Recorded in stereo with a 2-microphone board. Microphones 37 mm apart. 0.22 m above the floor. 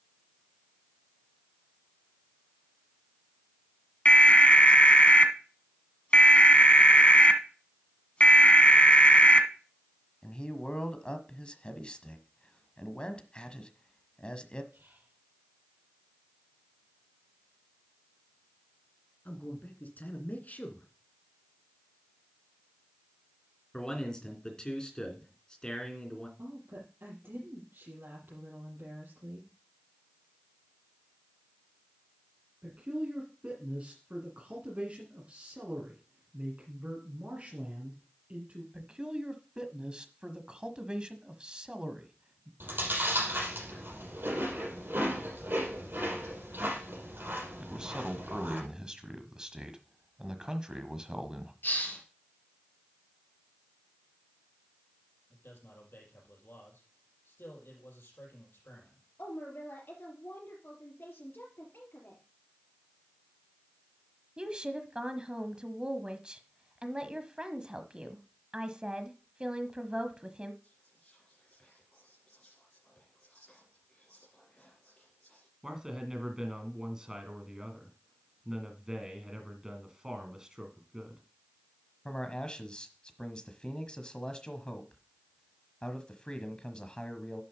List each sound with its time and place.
4.0 s an alarm: 35° left (ahead or behind), 1.1 m
10.2 s a man speaking: 25° left (ahead or behind), 1.2 m
14.7 s whispering: 75° right (ahead or behind), 6 m
19.2 s a man speaking: 45° left (ahead or behind), 2.5 m
23.7 s a man speaking: 20° left (ahead or behind), 2.5 m
26.4 s a woman speaking: 70° right (ahead or behind), 5 m
32.6 s a man speaking: 40° right (ahead or behind), 2.5 m
38.7 s a man speaking: 25° right (ahead or behind), 1.2 m
42.6 s chewing: 70° right (ahead or behind), 5 m
47.6 s a man speaking: 20° right (ahead or behind), 1.2 m
51.6 s a hiss: 60° left (ahead or behind), 4 m
55.3 s a man speaking: 80° left, 5 m
59.2 s a woman speaking: 75° left (ahead or behind), 5 m
64.4 s a woman speaking: 25° right (ahead or behind), 1.0 m
70.6 s whispering: 40° left (ahead or behind), 3 m
75.6 s a man speaking: 15° right (ahead or behind), 1.7 m
82.0 s a man speaking: 25° left (ahead or behind), 1.2 m